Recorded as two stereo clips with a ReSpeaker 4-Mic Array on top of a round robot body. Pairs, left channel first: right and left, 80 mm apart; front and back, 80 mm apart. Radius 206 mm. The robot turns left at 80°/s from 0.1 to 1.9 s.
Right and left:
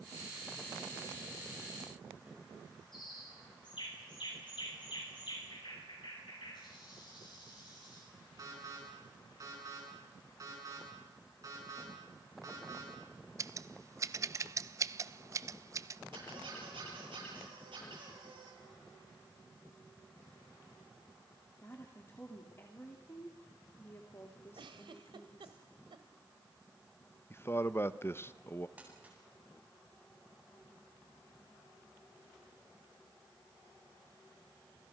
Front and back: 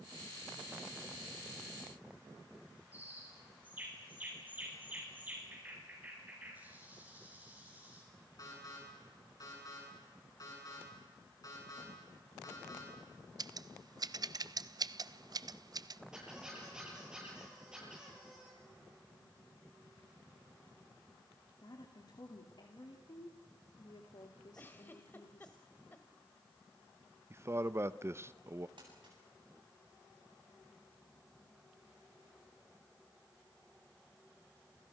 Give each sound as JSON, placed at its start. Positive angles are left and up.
{"t": 2.9, "sound": "a bird", "azimuth_deg": -110, "distance_m": 9.5}
{"t": 8.4, "sound": "an alarm", "azimuth_deg": 45, "distance_m": 10.0}
{"t": 13.4, "sound": "scissors", "azimuth_deg": 145, "distance_m": 0.7}
{"t": 16.1, "sound": "a squeak", "azimuth_deg": 100, "distance_m": 9.5}
{"t": 21.6, "sound": "a woman speaking", "azimuth_deg": -30, "distance_m": 2.5}
{"t": 24.6, "sound": "a giggle", "azimuth_deg": 65, "distance_m": 1.6}
{"t": 27.3, "sound": "a man speaking", "azimuth_deg": -135, "distance_m": 1.2}
{"t": 28.8, "sound": "crumpling", "azimuth_deg": 160, "distance_m": 8.5}